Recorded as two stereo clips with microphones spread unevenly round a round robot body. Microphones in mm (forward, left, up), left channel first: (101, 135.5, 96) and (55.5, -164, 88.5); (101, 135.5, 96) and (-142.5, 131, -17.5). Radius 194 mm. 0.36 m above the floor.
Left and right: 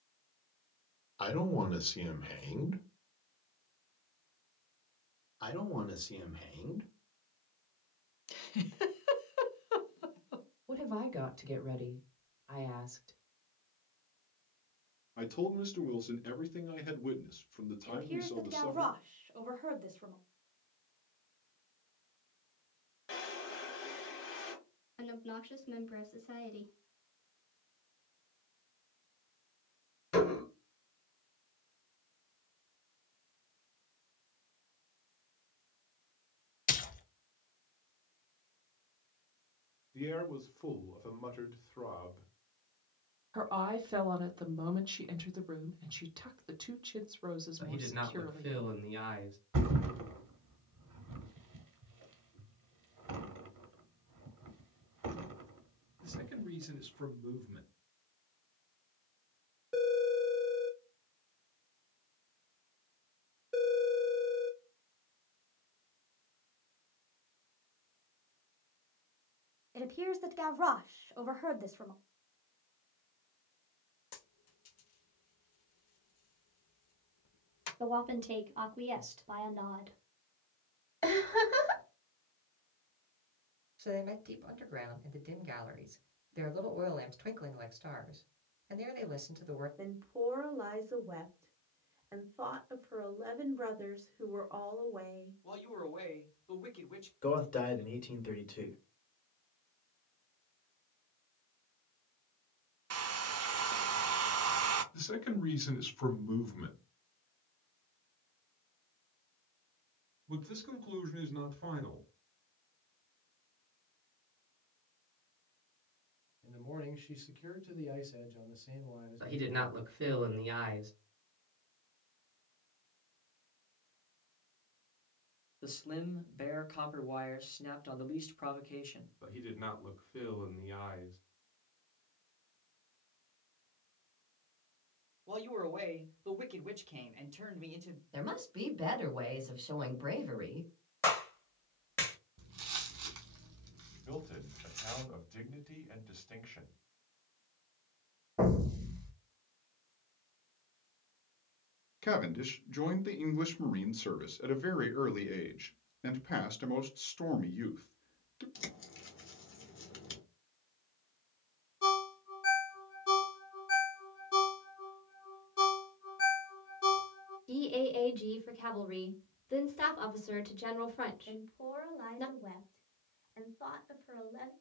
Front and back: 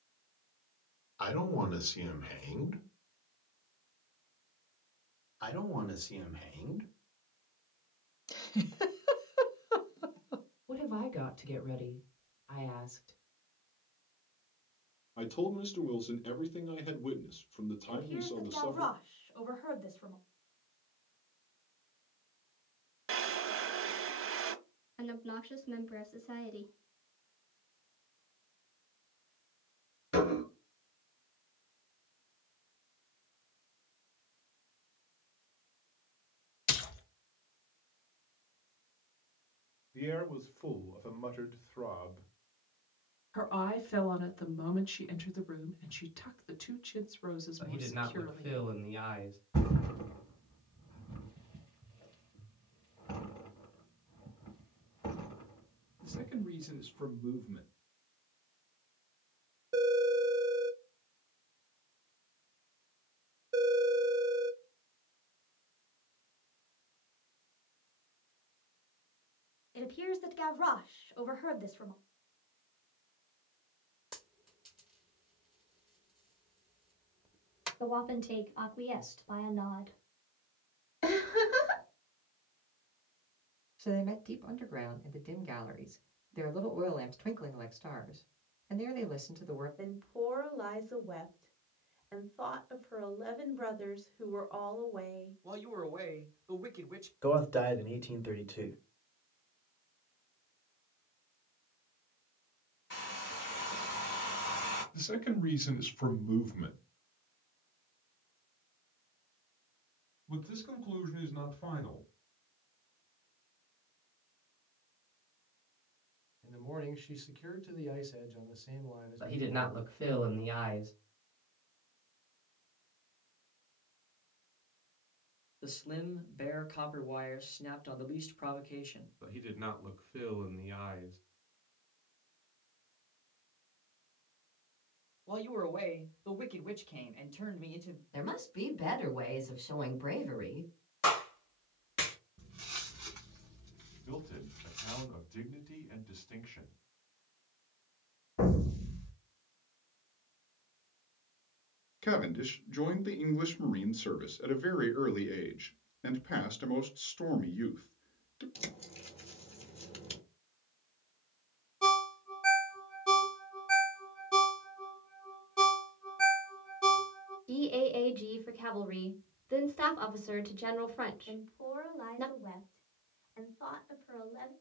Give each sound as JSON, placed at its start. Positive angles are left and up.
{"t": 1.2, "sound": "a man speaking", "azimuth_deg": 15, "distance_m": 1.2}
{"t": 5.4, "sound": "a man speaking", "azimuth_deg": 15, "distance_m": 1.7}
{"t": 8.3, "sound": "a giggle", "azimuth_deg": 85, "distance_m": 0.6}
{"t": 10.7, "sound": "a woman speaking", "azimuth_deg": -20, "distance_m": 1.9}
{"t": 15.2, "sound": "a man speaking", "azimuth_deg": 95, "distance_m": 0.8}
{"t": 17.9, "sound": "a woman speaking", "azimuth_deg": -50, "distance_m": 1.2}
{"t": 23.1, "sound": "a drawer", "azimuth_deg": 140, "distance_m": 0.6}
{"t": 25.0, "sound": "a woman speaking", "azimuth_deg": 45, "distance_m": 1.8}
{"t": 30.1, "sound": "dishes clattering", "azimuth_deg": 45, "distance_m": 2.0}
{"t": 36.7, "sound": "a splash", "azimuth_deg": 15, "distance_m": 0.5}
{"t": 39.9, "sound": "a man speaking", "azimuth_deg": 140, "distance_m": 1.0}
{"t": 43.3, "sound": "a woman speaking", "azimuth_deg": -40, "distance_m": 1.0}
{"t": 47.6, "sound": "a man speaking", "azimuth_deg": -75, "distance_m": 1.8}
{"t": 49.5, "sound": "a thud", "azimuth_deg": -85, "distance_m": 1.2}
{"t": 56.0, "sound": "a man speaking", "azimuth_deg": -115, "distance_m": 1.2}
{"t": 59.7, "sound": "a phone ringing", "azimuth_deg": 175, "distance_m": 0.6}
{"t": 69.8, "sound": "a woman speaking", "azimuth_deg": -40, "distance_m": 0.8}
{"t": 74.1, "sound": "a dropped coin", "azimuth_deg": 85, "distance_m": 1.0}
{"t": 77.8, "sound": "a woman speaking", "azimuth_deg": -80, "distance_m": 0.9}
{"t": 81.0, "sound": "a giggle", "azimuth_deg": 0, "distance_m": 2.0}
{"t": 83.8, "sound": "a man speaking", "azimuth_deg": -125, "distance_m": 1.1}
{"t": 89.8, "sound": "a woman speaking", "azimuth_deg": -165, "distance_m": 0.9}
{"t": 95.4, "sound": "a man speaking", "azimuth_deg": 145, "distance_m": 1.2}
{"t": 97.2, "sound": "a man speaking", "azimuth_deg": 120, "distance_m": 1.4}
{"t": 102.9, "sound": "a hair dryer", "azimuth_deg": -65, "distance_m": 0.6}
{"t": 104.9, "sound": "a man speaking", "azimuth_deg": 70, "distance_m": 1.3}
{"t": 110.3, "sound": "a man speaking", "azimuth_deg": -95, "distance_m": 1.8}
{"t": 116.4, "sound": "a man speaking", "azimuth_deg": 130, "distance_m": 1.6}
{"t": 119.2, "sound": "a man speaking", "azimuth_deg": -110, "distance_m": 1.4}
{"t": 125.6, "sound": "a man speaking", "azimuth_deg": 75, "distance_m": 1.1}
{"t": 129.2, "sound": "a man speaking", "azimuth_deg": 155, "distance_m": 1.3}
{"t": 135.3, "sound": "a man speaking", "azimuth_deg": -95, "distance_m": 1.0}
{"t": 138.1, "sound": "a woman speaking", "azimuth_deg": -25, "distance_m": 2.0}
{"t": 141.0, "sound": "a clap", "azimuth_deg": 0, "distance_m": 1.8}
{"t": 142.4, "sound": "footsteps", "azimuth_deg": -110, "distance_m": 0.7}
{"t": 144.0, "sound": "a man speaking", "azimuth_deg": -5, "distance_m": 2.5}
{"t": 148.4, "sound": "an explosion", "azimuth_deg": -25, "distance_m": 1.8}
{"t": 152.0, "sound": "a man speaking", "azimuth_deg": 55, "distance_m": 0.9}
{"t": 158.6, "sound": "a bird", "azimuth_deg": 90, "distance_m": 1.2}
{"t": 161.8, "sound": "a ringtone", "azimuth_deg": 110, "distance_m": 0.8}
{"t": 167.5, "sound": "a woman speaking", "azimuth_deg": 130, "distance_m": 1.2}
{"t": 171.3, "sound": "a woman speaking", "azimuth_deg": 25, "distance_m": 1.9}